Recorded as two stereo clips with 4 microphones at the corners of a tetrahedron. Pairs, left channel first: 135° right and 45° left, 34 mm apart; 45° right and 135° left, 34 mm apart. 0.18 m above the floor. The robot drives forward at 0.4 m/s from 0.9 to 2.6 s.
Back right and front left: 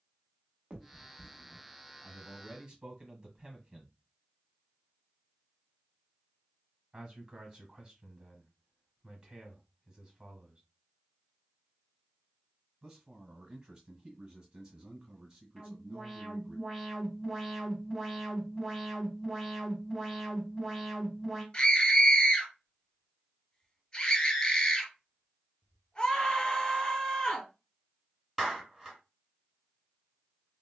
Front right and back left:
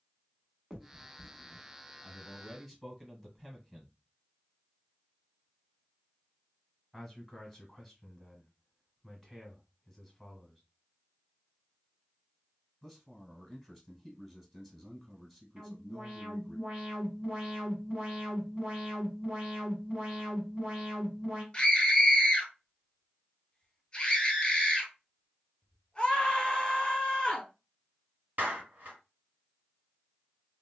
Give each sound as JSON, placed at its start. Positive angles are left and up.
{"t": 0.7, "sound": "a finger snap", "azimuth_deg": 70, "distance_m": 0.9}
{"t": 2.0, "sound": "a man speaking", "azimuth_deg": 40, "distance_m": 1.4}
{"t": 6.9, "sound": "a man speaking", "azimuth_deg": 50, "distance_m": 1.2}
{"t": 12.8, "sound": "a man speaking", "azimuth_deg": 65, "distance_m": 1.5}
{"t": 15.6, "sound": "an alarm", "azimuth_deg": 130, "distance_m": 0.8}
{"t": 21.5, "sound": "a scream", "azimuth_deg": -90, "distance_m": 1.4}
{"t": 28.4, "sound": "a clap", "azimuth_deg": 130, "distance_m": 1.8}